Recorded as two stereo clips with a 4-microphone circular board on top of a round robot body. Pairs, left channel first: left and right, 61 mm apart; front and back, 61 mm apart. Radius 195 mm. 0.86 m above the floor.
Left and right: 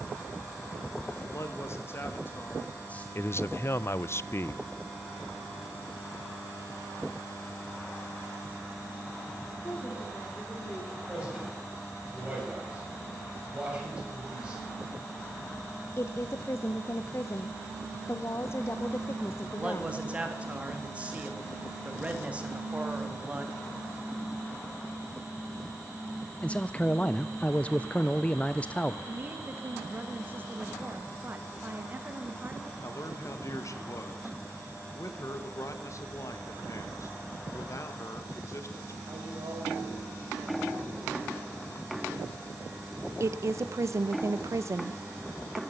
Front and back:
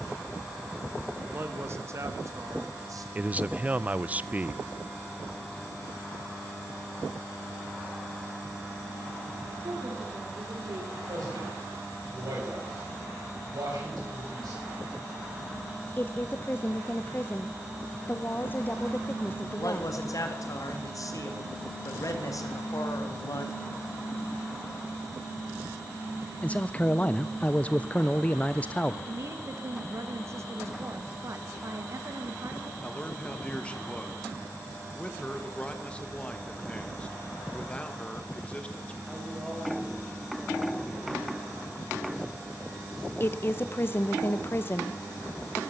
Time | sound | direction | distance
1.3 | a man speaking | 125° left | 1.4 m
3.1 | a man speaking | 120° left | 0.6 m
9.6 | a woman speaking | 145° left | 2.5 m
10.9 | a man speaking | 160° right | 7 m
16.0 | a woman speaking | 55° left | 0.8 m
19.6 | a man speaking | 20° right | 2.5 m
26.4 | a man speaking | 45° left | 0.7 m
29.1 | a woman speaking | 145° right | 1.3 m
32.8 | a man speaking | 70° left | 1.7 m
39.1 | a woman speaking | 95° right | 5.5 m
43.2 | a woman speaking | 50° right | 0.7 m